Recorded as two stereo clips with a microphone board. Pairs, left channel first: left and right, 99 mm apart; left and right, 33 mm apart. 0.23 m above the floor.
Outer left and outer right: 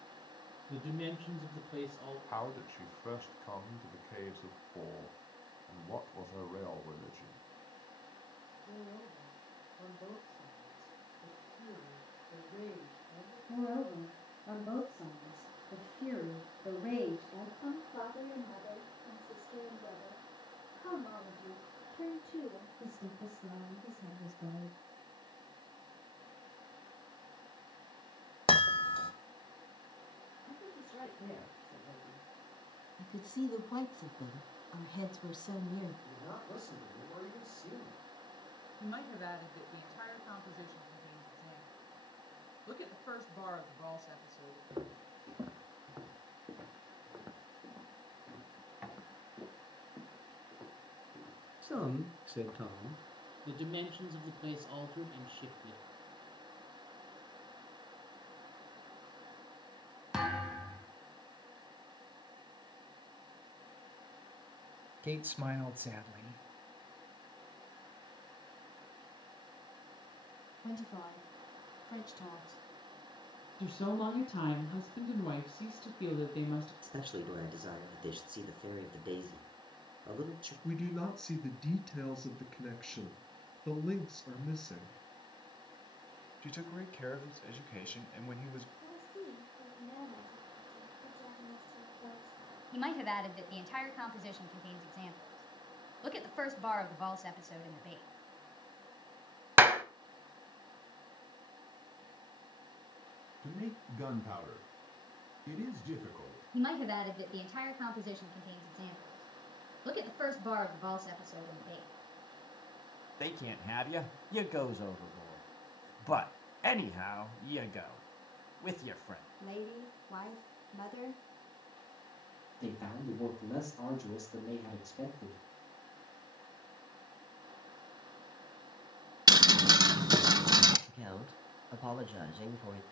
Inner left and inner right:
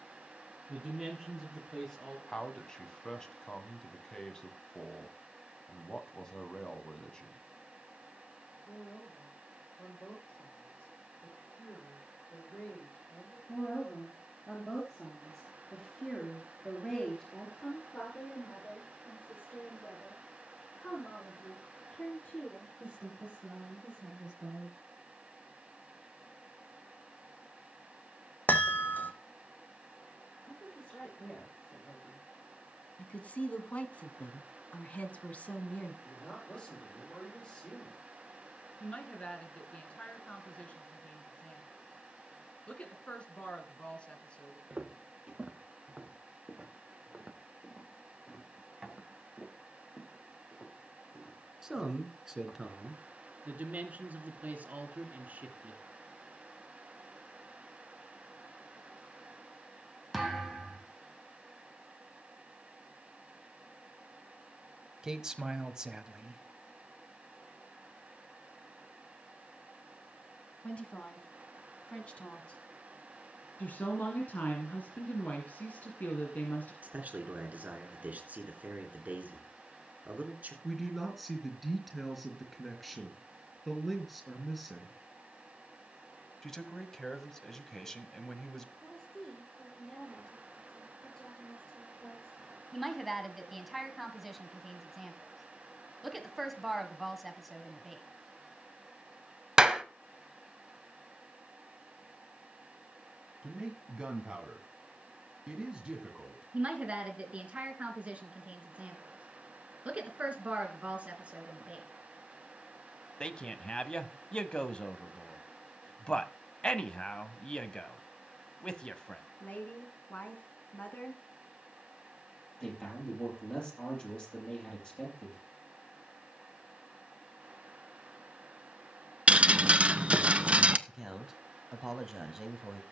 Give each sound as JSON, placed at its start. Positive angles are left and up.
{"t": 0.7, "sound": "a man speaking", "side_deg": -15, "distance_m": 2.5}
{"t": 2.3, "sound": "a man speaking", "side_deg": 25, "distance_m": 1.8}
{"t": 8.7, "sound": "a woman speaking", "side_deg": 55, "distance_m": 9.5}
{"t": 13.5, "sound": "a woman speaking", "side_deg": 20, "distance_m": 4.0}
{"t": 17.6, "sound": "a woman speaking", "side_deg": 55, "distance_m": 9.0}
{"t": 22.8, "sound": "a woman speaking", "side_deg": -35, "distance_m": 3.0}
{"t": 28.5, "sound": "a chime", "side_deg": 65, "distance_m": 1.7}
{"t": 30.4, "sound": "a woman speaking", "side_deg": 55, "distance_m": 9.5}
{"t": 33.0, "sound": "a woman speaking", "side_deg": 45, "distance_m": 1.8}
{"t": 36.0, "sound": "a man speaking", "side_deg": 40, "distance_m": 8.0}
{"t": 38.8, "sound": "a woman speaking", "side_deg": 35, "distance_m": 2.5}
{"t": 44.7, "sound": "footsteps", "side_deg": -45, "distance_m": 1.4}
{"t": 51.6, "sound": "a man speaking", "side_deg": -15, "distance_m": 2.5}
{"t": 53.5, "sound": "a man speaking", "side_deg": -55, "distance_m": 2.5}
{"t": 60.1, "sound": "a thud", "side_deg": -5, "distance_m": 2.5}
{"t": 65.0, "sound": "a man speaking", "side_deg": -20, "distance_m": 1.2}
{"t": 70.6, "sound": "a woman speaking", "side_deg": 45, "distance_m": 1.6}
{"t": 73.6, "sound": "a woman speaking", "side_deg": 60, "distance_m": 2.0}
{"t": 76.8, "sound": "a man speaking", "side_deg": -55, "distance_m": 3.0}
{"t": 80.6, "sound": "a man speaking", "side_deg": 5, "distance_m": 3.5}
{"t": 86.4, "sound": "a man speaking", "side_deg": 15, "distance_m": 1.7}
{"t": 88.8, "sound": "a woman speaking", "side_deg": 25, "distance_m": 8.5}
{"t": 92.7, "sound": "a woman speaking", "side_deg": 0, "distance_m": 1.7}
{"t": 99.6, "sound": "a clap", "side_deg": -20, "distance_m": 1.3}
{"t": 103.4, "sound": "a man speaking", "side_deg": -25, "distance_m": 1.4}
{"t": 106.5, "sound": "a woman speaking", "side_deg": -45, "distance_m": 3.0}
{"t": 113.2, "sound": "a man speaking", "side_deg": 30, "distance_m": 1.0}
{"t": 119.4, "sound": "a woman speaking", "side_deg": 55, "distance_m": 2.5}
{"t": 122.6, "sound": "a man speaking", "side_deg": 35, "distance_m": 5.5}
{"t": 129.3, "sound": "dripping", "side_deg": -45, "distance_m": 0.5}
{"t": 130.9, "sound": "a man speaking", "side_deg": -15, "distance_m": 1.1}